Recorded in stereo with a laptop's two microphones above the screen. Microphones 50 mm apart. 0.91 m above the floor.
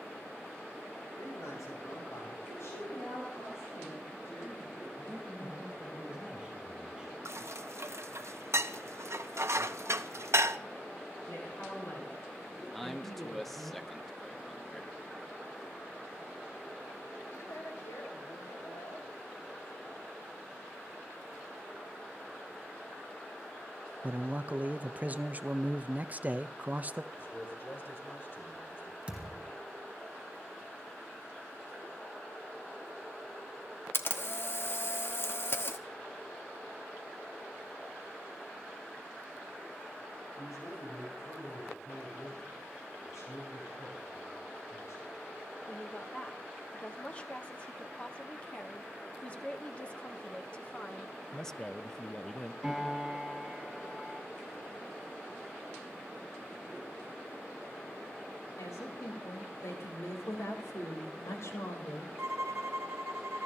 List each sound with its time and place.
1.2 s a man speaking: 80° left, 9.5 m
2.5 s a woman speaking: 65° left (ahead or behind), 8 m
5.0 s a man speaking: 20° right (ahead or behind), 4 m
7.2 s dishes clattering: 65° right (ahead or behind), 0.5 m
11.3 s a woman speaking: 50° left (ahead or behind), 7.5 m
12.7 s a man speaking: 5° left (ahead or behind), 1.1 m
17.3 s a woman speaking: 75° left (ahead or behind), 5 m
24.0 s a man speaking: 35° right (ahead or behind), 0.6 m
27.1 s a man speaking: 45° left (ahead or behind), 4.5 m
29.1 s a thud: 20° right (ahead or behind), 3.5 m
33.9 s a camera shutter: 50° left (ahead or behind), 1.0 m
40.4 s a man speaking: 80° left, 8.5 m
45.7 s a woman speaking: 25° left (ahead or behind), 0.9 m
51.3 s a man speaking: 10° left (ahead or behind), 0.6 m
52.6 s a piano: centre (ahead or behind), 4.5 m
58.6 s a woman speaking: 85° left, 3.5 m
62.2 s a violin: 70° right (ahead or behind), 1.2 m